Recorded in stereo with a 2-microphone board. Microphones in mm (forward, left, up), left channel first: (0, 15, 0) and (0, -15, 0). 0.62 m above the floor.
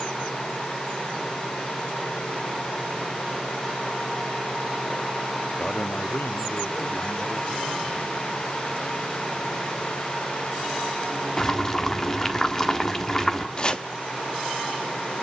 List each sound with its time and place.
5.6 s a man speaking: 15° left (ahead or behind), 0.6 m; by 8.2 s 80° left, 4.5 m
11.4 s boiling: 15° left (ahead or behind), 1.7 m
13.6 s chopping: 30° left (ahead or behind), 1.1 m